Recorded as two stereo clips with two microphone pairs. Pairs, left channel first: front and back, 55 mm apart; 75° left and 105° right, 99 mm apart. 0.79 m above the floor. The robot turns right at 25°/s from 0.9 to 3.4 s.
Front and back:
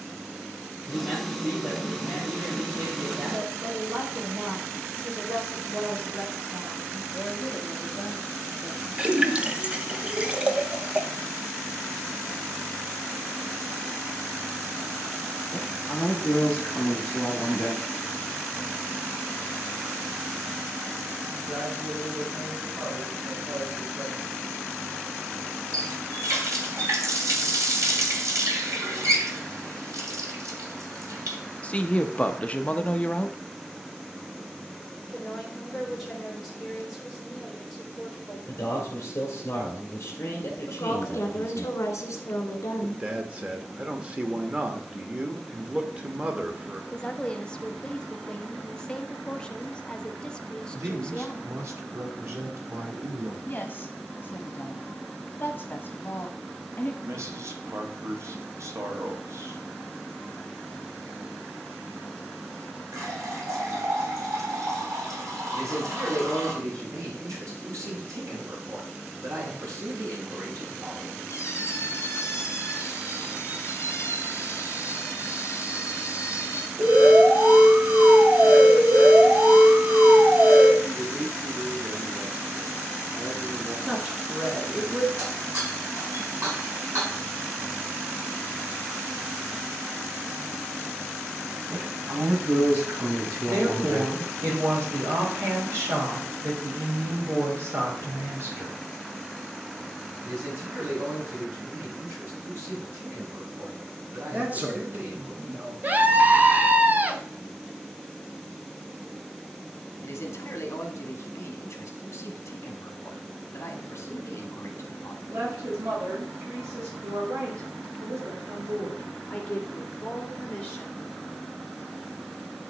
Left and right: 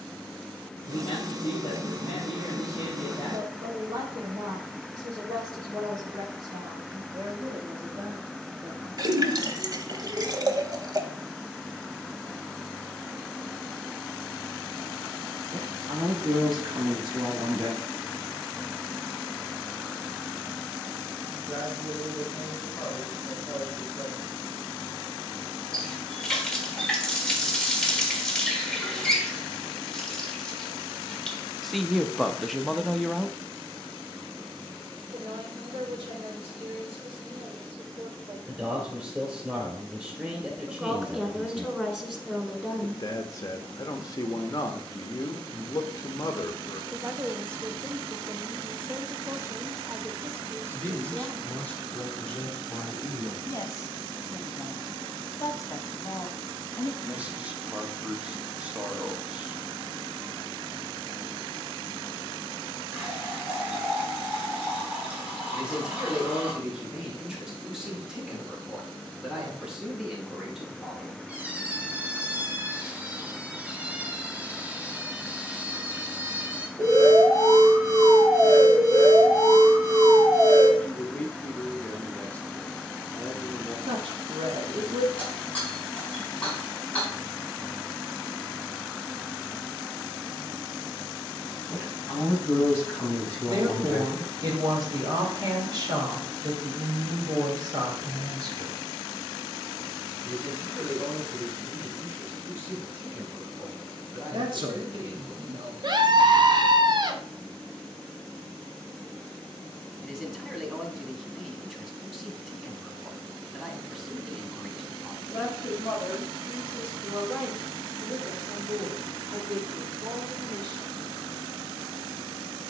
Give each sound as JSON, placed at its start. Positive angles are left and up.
{"t": 0.9, "sound": "a man speaking", "azimuth_deg": 70, "distance_m": 5.5}
{"t": 3.3, "sound": "a woman speaking", "azimuth_deg": -155, "distance_m": 2.5}
{"t": 7.1, "sound": "a woman speaking", "azimuth_deg": -70, "distance_m": 2.0}
{"t": 9.0, "sound": "a splash", "azimuth_deg": -120, "distance_m": 0.7}
{"t": 15.5, "sound": "a woman speaking", "azimuth_deg": -70, "distance_m": 1.6}
{"t": 21.5, "sound": "a man speaking", "azimuth_deg": 165, "distance_m": 4.0}
{"t": 25.7, "sound": "a running tap", "azimuth_deg": 160, "distance_m": 1.5}
{"t": 31.6, "sound": "a woman speaking", "azimuth_deg": -10, "distance_m": 0.5}
{"t": 35.1, "sound": "a woman speaking", "azimuth_deg": -95, "distance_m": 3.0}
{"t": 38.5, "sound": "a man speaking", "azimuth_deg": -30, "distance_m": 3.0}
{"t": 40.7, "sound": "a woman speaking", "azimuth_deg": -25, "distance_m": 2.0}
{"t": 42.8, "sound": "a man speaking", "azimuth_deg": 120, "distance_m": 1.0}
{"t": 46.9, "sound": "a woman speaking", "azimuth_deg": -60, "distance_m": 0.7}
{"t": 50.7, "sound": "a man speaking", "azimuth_deg": 145, "distance_m": 1.9}
{"t": 53.5, "sound": "a woman speaking", "azimuth_deg": 30, "distance_m": 1.0}
{"t": 57.0, "sound": "a man speaking", "azimuth_deg": 180, "distance_m": 1.2}
{"t": 62.9, "sound": "a running tap", "azimuth_deg": 175, "distance_m": 3.5}
{"t": 65.5, "sound": "a man speaking", "azimuth_deg": 170, "distance_m": 2.0}
{"t": 71.3, "sound": "a squeak", "azimuth_deg": -30, "distance_m": 1.2}
{"t": 76.8, "sound": "an alarm", "azimuth_deg": 130, "distance_m": 2.5}
{"t": 80.8, "sound": "a man speaking", "azimuth_deg": 135, "distance_m": 1.1}
{"t": 83.9, "sound": "a woman speaking", "azimuth_deg": -105, "distance_m": 1.4}
{"t": 85.2, "sound": "breaking glass", "azimuth_deg": 150, "distance_m": 4.5}
{"t": 91.7, "sound": "a woman speaking", "azimuth_deg": 145, "distance_m": 5.0}
{"t": 93.5, "sound": "a woman speaking", "azimuth_deg": -150, "distance_m": 3.0}
{"t": 100.2, "sound": "a man speaking", "azimuth_deg": 140, "distance_m": 5.0}
{"t": 104.3, "sound": "a man speaking", "azimuth_deg": -130, "distance_m": 1.9}
{"t": 105.8, "sound": "a scream", "azimuth_deg": -135, "distance_m": 0.9}
{"t": 110.0, "sound": "a man speaking", "azimuth_deg": -20, "distance_m": 1.6}
{"t": 115.3, "sound": "a woman speaking", "azimuth_deg": 150, "distance_m": 5.0}
{"t": 117.0, "sound": "a woman speaking", "azimuth_deg": 170, "distance_m": 2.5}
{"t": 119.3, "sound": "a woman speaking", "azimuth_deg": -65, "distance_m": 2.5}